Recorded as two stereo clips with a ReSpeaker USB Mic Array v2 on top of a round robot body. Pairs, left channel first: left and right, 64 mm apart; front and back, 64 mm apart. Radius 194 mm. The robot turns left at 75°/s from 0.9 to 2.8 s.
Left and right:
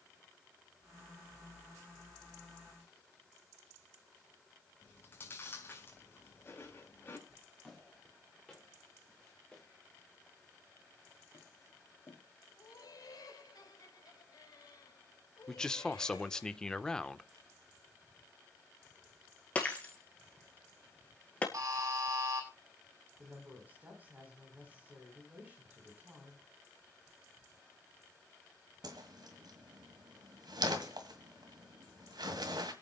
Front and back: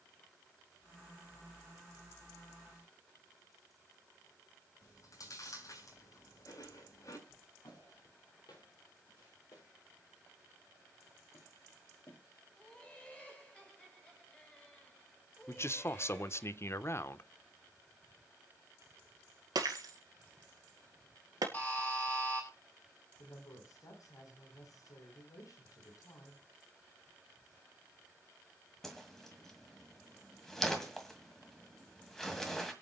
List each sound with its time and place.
4.8 s chewing: 30° left, 4.5 m
7.3 s footsteps: 10° right, 7 m; by 12.2 s 45° left, 4.5 m
12.6 s laughter: 70° left, 4.5 m
15.5 s a man speaking: 15° left, 1.1 m
19.6 s breaking glass: 155° left, 1.8 m
21.5 s a buzzer: 60° right, 6.5 m
23.2 s a woman speaking: 25° right, 4 m
28.8 s a whoosh: 85° right, 1.9 m